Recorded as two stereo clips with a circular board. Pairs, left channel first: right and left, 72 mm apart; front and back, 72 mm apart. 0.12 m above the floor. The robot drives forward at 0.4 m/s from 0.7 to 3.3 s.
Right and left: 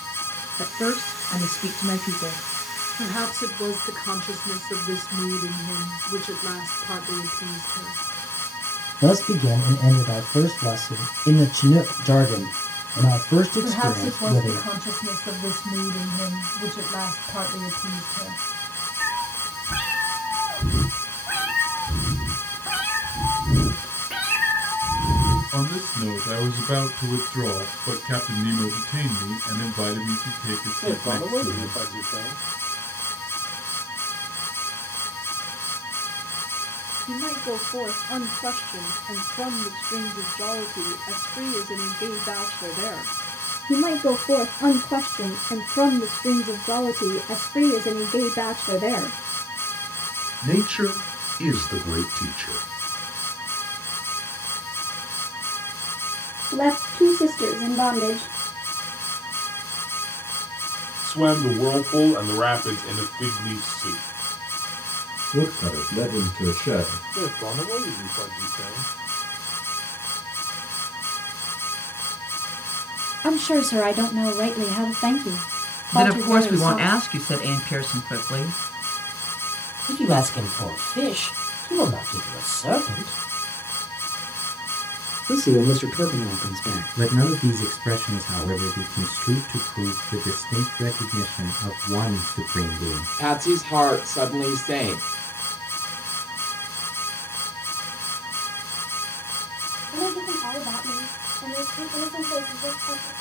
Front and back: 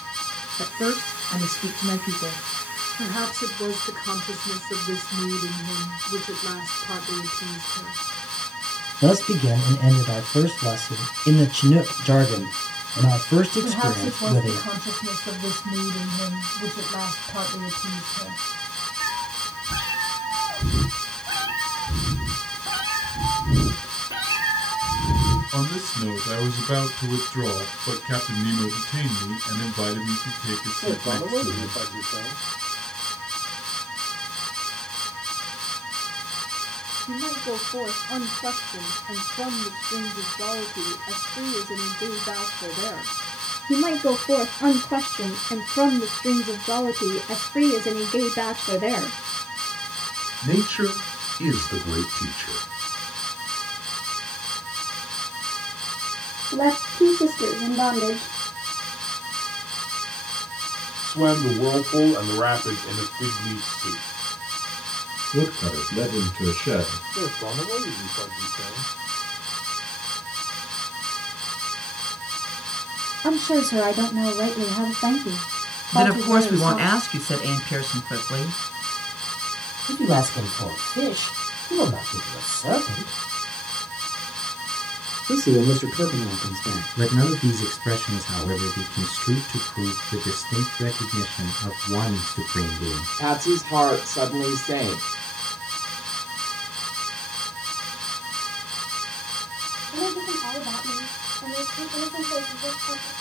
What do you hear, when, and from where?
0.6 s a woman speaking: 145° right, 2 m; by 2.4 s 155° right, 2.5 m
3.0 s a woman speaking: 170° left, 1.5 m
9.0 s a man speaking: 95° right, 2 m
13.6 s a woman speaking: 170° left, 5 m
19.0 s a cat meowing: 175° right, 3 m
25.5 s a man speaking: 100° left, 1.5 m
30.8 s a man speaking: 165° right, 4 m
37.1 s a woman speaking: 165° right, 1.9 m
43.7 s a woman speaking: 80° right, 2 m
50.4 s a man speaking: 135° left, 1.4 m
56.5 s a woman speaking: 175° right, 2.5 m
61.0 s a man speaking: 175° left, 3.5 m
65.3 s a man speaking: 90° right, 2.5 m
67.2 s a man speaking: 150° right, 3.5 m
73.2 s a woman speaking: straight behind, 2 m
75.9 s a woman speaking: 95° right, 1.1 m
79.9 s a man speaking: 175° left, 3.5 m
85.3 s a man speaking: 175° right, 1.5 m
87.0 s a man speaking: 90° left, 1.3 m
93.2 s a woman speaking: straight behind, 2.5 m
99.9 s a woman speaking: 175° left, 4 m